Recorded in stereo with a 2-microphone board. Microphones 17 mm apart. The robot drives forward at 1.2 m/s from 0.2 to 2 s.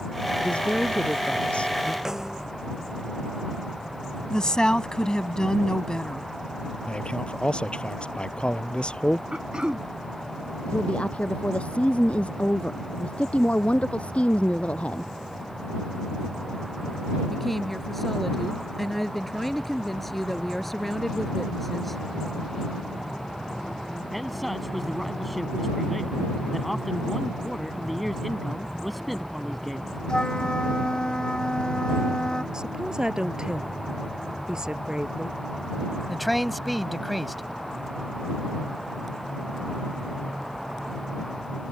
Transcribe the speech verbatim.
He's very good at that. The South could have done no better. I account for all such facts by calling this whole... You'll be out here before the season is over, with fifty more wonderful schemes in your little head. We came here for solitude, and I've been trying to convince you that we are surrounded with witnesses. And such was the rivalship which prevailed, that often one quarter of the year's income was spent upon these games. Suppose I don't tell, he said bravely. The train speed decreased.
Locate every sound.
0.4 s a woman speaking: 70° left (ahead or behind); by 1.9 s 75° left (ahead or behind)
2.0 s a snare drum: 25° right (ahead or behind)
4.3 s a woman speaking: 40° left (ahead or behind)
6.9 s a man speaking: 55° left (ahead or behind)
9.3 s throat clearing: 50° right (ahead or behind)
10.7 s a woman speaking: 80° left
17.3 s a woman speaking: 5° left (ahead or behind)
24.1 s a man speaking: 5° left (ahead or behind)
30.1 s a flute: 45° left (ahead or behind)
32.5 s a woman speaking: 35° right (ahead or behind)
36.1 s a man speaking: centre (ahead or behind)